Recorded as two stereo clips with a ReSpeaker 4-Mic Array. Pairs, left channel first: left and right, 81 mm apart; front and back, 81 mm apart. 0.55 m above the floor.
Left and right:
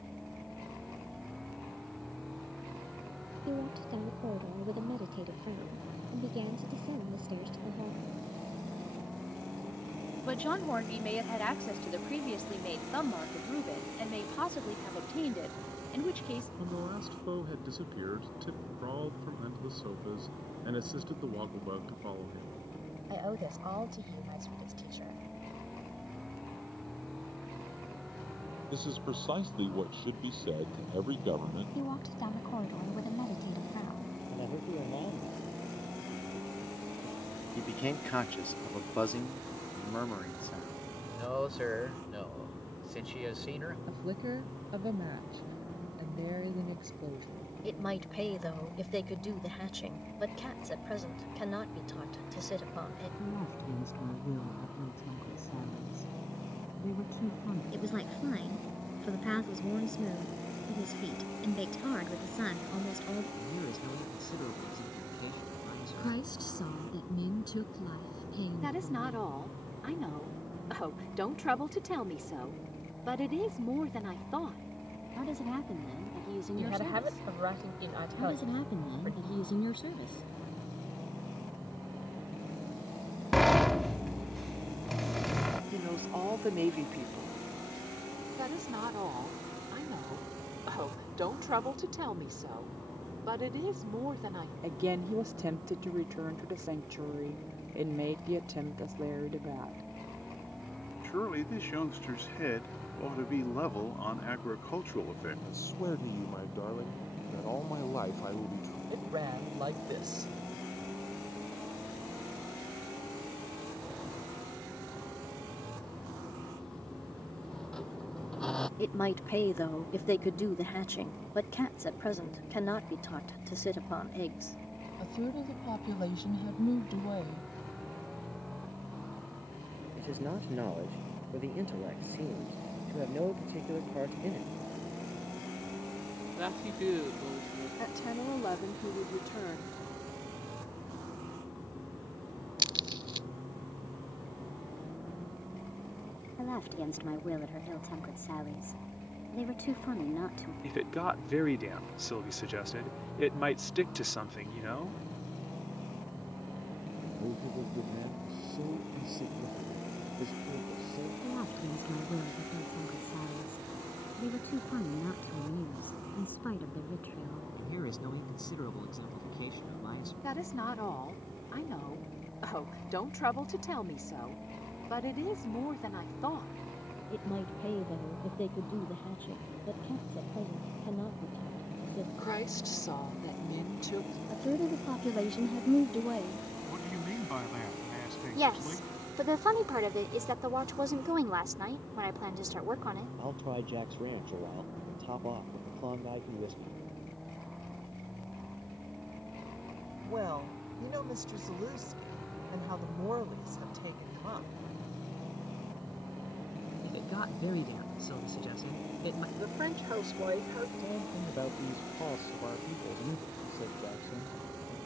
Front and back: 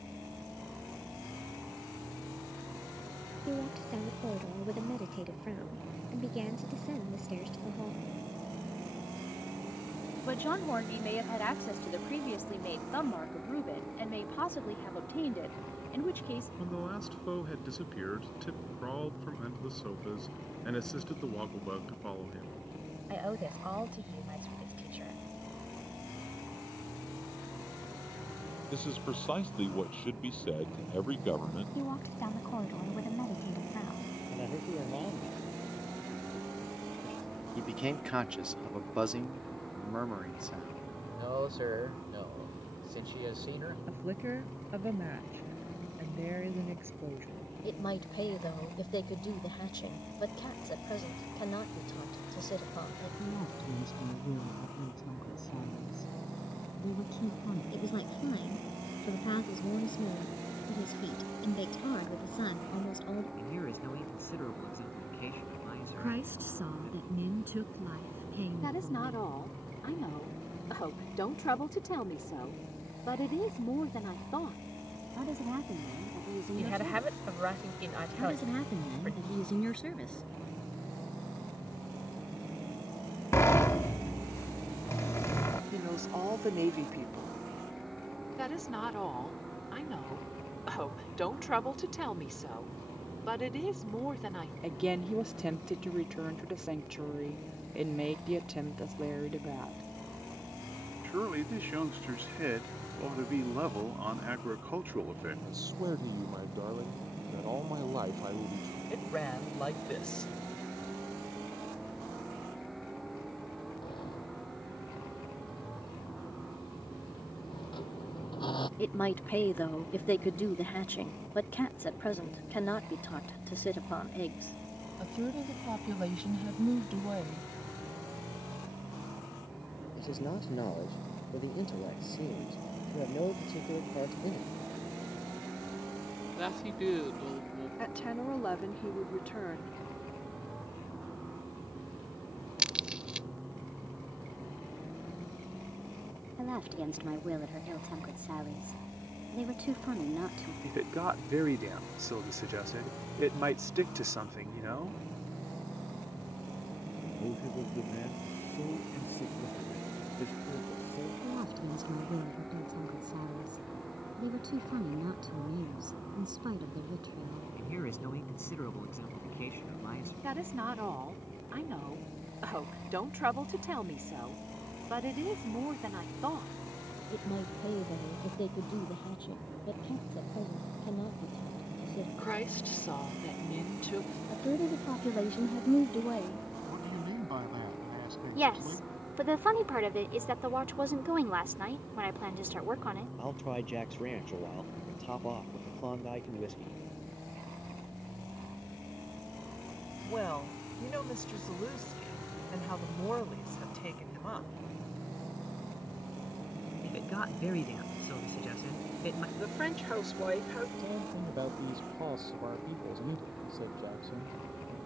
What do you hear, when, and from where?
3.5 s a woman speaking: 95° right
10.2 s a woman speaking: 30° left
16.6 s a man speaking: 85° right
23.1 s a woman speaking: 110° right
28.7 s a man speaking: 75° right
31.8 s a woman speaking: 55° left
34.3 s a man speaking: 85° left
37.5 s a man speaking: 125° left
41.2 s a man speaking: 175° right
43.9 s a woman speaking: 120° right
47.6 s a woman speaking: 5° right
53.2 s a woman speaking: 30° left
57.7 s a woman speaking: 10° left
63.4 s a man speaking: 65° left
66.0 s a woman speaking: 120° left
68.6 s a woman speaking: 5° right
75.2 s a woman speaking: 170° right
76.6 s a woman speaking: 105° right
78.2 s a woman speaking: 80° left
83.3 s a sliding door: straight ahead
85.7 s a woman speaking: 145° right
88.4 s a woman speaking: 85° right
94.6 s a woman speaking: 100° right
101.0 s a man speaking: 130° left
105.5 s a man speaking: 140° left
108.9 s a man speaking: 75° right
113.8 s a sliding door: 10° left
118.8 s a woman speaking: 50° left
125.0 s a woman speaking: 105° left
130.0 s a man speaking: 25° right
136.4 s a woman speaking: 85° right
137.8 s a woman speaking: 70° left
142.6 s a crack: 100° right
146.4 s a woman speaking: 125° left
150.6 s a man speaking: straight behind
157.0 s a man speaking: 65° right
161.2 s a woman speaking: 155° left
167.6 s a man speaking: 60° left
170.2 s a woman speaking: 125° left
177.1 s a woman speaking: 20° left
182.2 s a woman speaking: 65° left
184.3 s a woman speaking: 15° left
186.7 s a man speaking: 175° left
188.3 s a woman speaking: 120° right
193.2 s a man speaking: 85° right
200.0 s a woman speaking: 75° right
206.8 s a man speaking: 70° left
209.4 s a woman speaking: 90° right
210.8 s a man speaking: 145° left